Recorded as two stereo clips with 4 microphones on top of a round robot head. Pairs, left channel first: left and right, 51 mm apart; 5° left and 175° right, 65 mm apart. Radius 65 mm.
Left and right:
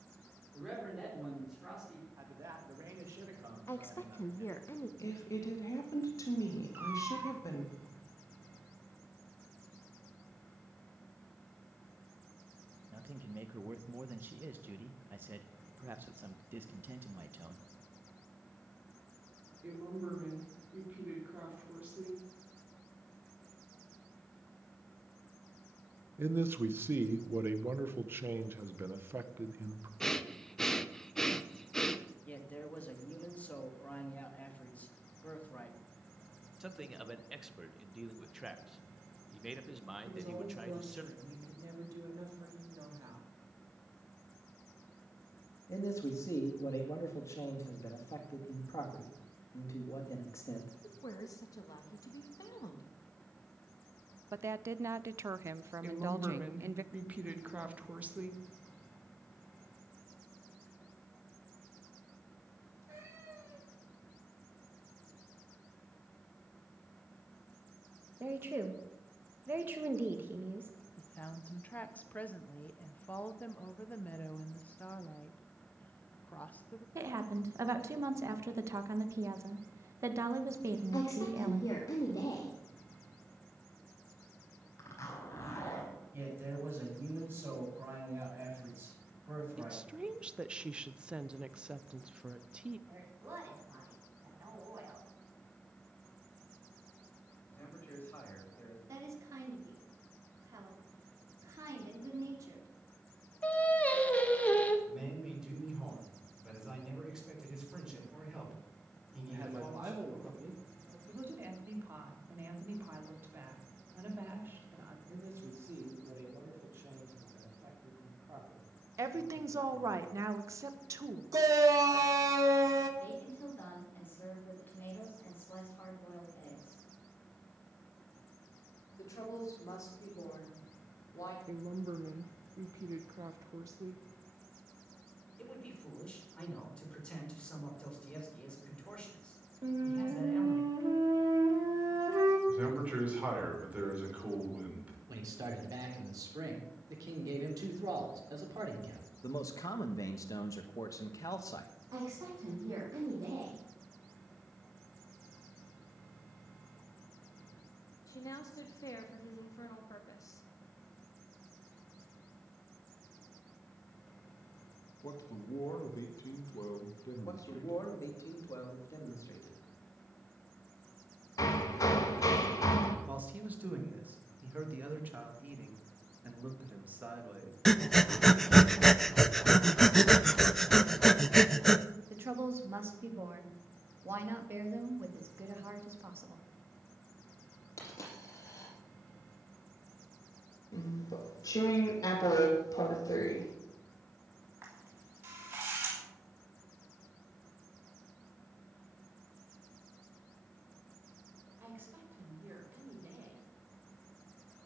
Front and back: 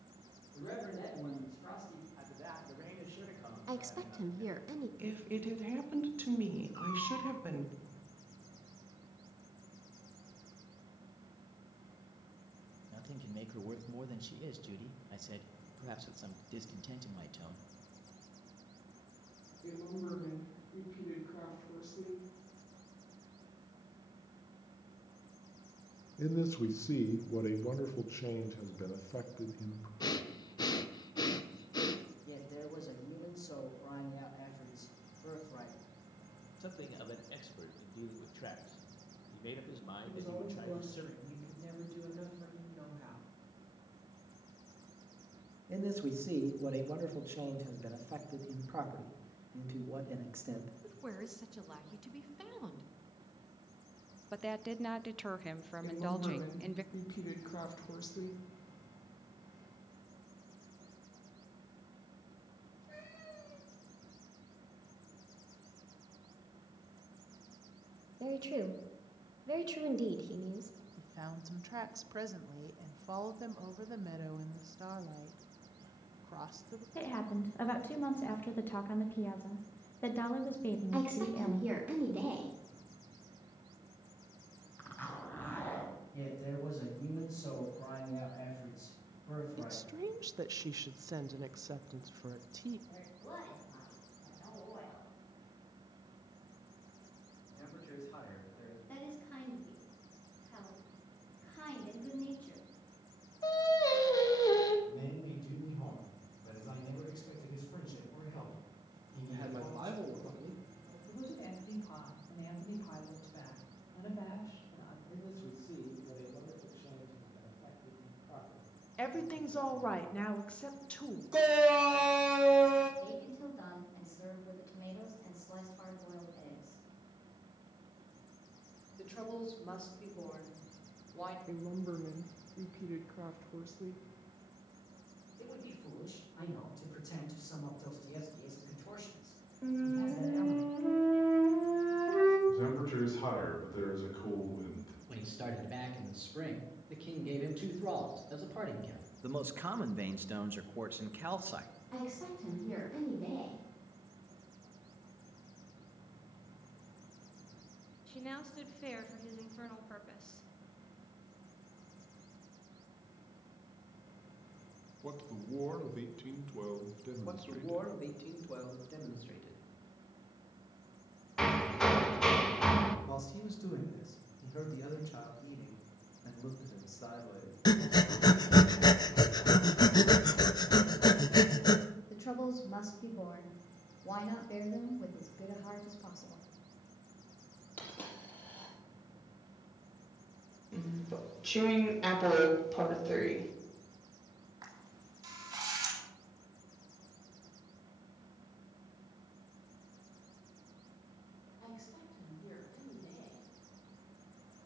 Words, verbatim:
The Reverend Edwin Straussy after that, the rain is sure to come. I expect him here any If it had happened to me, I should have been. Nothing can make her worth more than she is, Judy, I said, perhaps with some discontent in my tone. A lumberman, repeated Kraft hoarsely. In this we see what a wonderful change has been effected in. Yet there was a human soul crying out after his birthright. Something of an expert in dealing with traps. He made up his mind that he would try to serve. You could never do enough for him, no how. In this we see what a wonderful change has been effected in property, and to what an extent. But where is such a lackey to be found? But that did not deter him from a indulging in Vic- repeated Kraft hoarsely. Very true. Very true indeed, he mused. He found some tracks presently and followed them over the meadow in the starlight. Across the... It happened, about two months after the talk on the piazza, that Dolly was bathing. I expect him here any day. Yet there was a human soul crying out after its birthright. It's strange that she should send an acceptance for a tea. There's blood in mine, and no oil. The temperature is higher. There is... That is kind of you. How kind and good-natured. Men may do me harm, but as I never expected his friendship or help, he had my Bible with me. It was an Anthony Pye, and Anthony Pye looked back, unabashed and un- In this we see what a wonderful change has been effected in property. Everything's all right now except tools. Bake until done and serve with the tomatoes and sliced hard-boiled eggs. The troubles must be borne. Why? A lumberman, repeated Kraft hoarsely. It would be foolish, I know, to pretend to sum up Dostoevsky as a contortionist. He has that element. The temperature is higher, but there is a cool wind. When he started back in the spring, the king gave him two thralls as a parting gift. The most common vein stones are quartz and calcite. I expect him here any day. She now stood fair for his infernal purpose. What the War of eighteen twelve demonstrated. What the War of eighteen twelve demonstrated. Whilst he was doing this, he heard the other child eating and looked at him sideways. The troubles must be borne. Why not bear them with as good a heart as possible? Chewing apple part three. I expect him here any day.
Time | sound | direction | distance
0.5 | a man speaking | 5° right | 4.5 m
2.2 | a man speaking | 125° right | 3 m
3.7 | a woman speaking | 150° left | 0.6 m
5.0 | a woman speaking | 120° left | 2 m
6.7 | a cat meowing | 45° right | 1.6 m
12.9 | a man speaking | 150° right | 0.9 m
19.6 | a woman speaking | 30° right | 3.5 m
26.2 | a man speaking | 45° right | 1.2 m
30.0 | breathing | 10° left | 0.9 m
32.2 | a man speaking | 30° left | 2.5 m
36.6 | a man speaking | 10° right | 1.2 m
40.0 | a woman speaking | 115° right | 3.5 m
45.7 | a man speaking | 130° left | 2 m
50.8 | a woman speaking | 95° left | 1.6 m
54.3 | a woman speaking | 90° right | 0.5 m
55.8 | a woman speaking | 30° right | 1.7 m
62.6 | a cat meowing | 55° right | 8.5 m
68.2 | a woman speaking | 150° right | 1.4 m
71.0 | a woman speaking | 155° left | 0.7 m
77.0 | a woman speaking | 60° right | 1.5 m
80.9 | a woman speaking | 115° left | 2.5 m
84.8 | a zipper | 60° left | 5 m
86.1 | a man speaking | 40° right | 8 m
89.6 | a woman speaking | 160° right | 0.6 m
92.9 | a woman speaking | 50° right | 7.5 m
97.5 | a man speaking | 35° left | 7 m
98.9 | a woman speaking | 70° right | 3.5 m
103.4 | singing | 30° left | 1.8 m
104.9 | a man speaking | 15° right | 6 m
109.3 | a man speaking | 145° right | 1.7 m
111.1 | a woman speaking | 40° right | 3.5 m
115.1 | a man speaking | 55° right | 4.5 m
119.0 | a woman speaking | 70° right | 1.6 m
121.3 | a shout | 100° right | 2 m
123.0 | a woman speaking | 40° left | 6 m
129.0 | a woman speaking | 75° left | 4.5 m
131.5 | a woman speaking | 120° right | 0.7 m
135.4 | a man speaking | 20° left | 6 m
139.6 | a flute | 95° right | 3 m
142.5 | a man speaking | 25° right | 6.5 m
145.1 | a man speaking | 105° right | 3.5 m
149.2 | a man speaking | 125° left | 1.1 m
151.9 | a woman speaking | 90° right | 3 m
158.1 | a woman speaking | 80° left | 1.9 m
165.0 | a man speaking | 105° left | 1.8 m
167.2 | a man speaking | 65° left | 3 m
171.4 | hammering | 85° left | 1.5 m
173.1 | a man speaking | 35° right | 3 m
177.7 | breathing | 5° left | 0.6 m
182.1 | a woman speaking | 45° right | 2.5 m
187.8 | a dropped coin | 65° left | 6 m
190.7 | chewing | 90° left | 1.8 m
194.6 | a camera shutter | 140° right | 3.5 m
201.6 | a woman speaking | 40° right | 5 m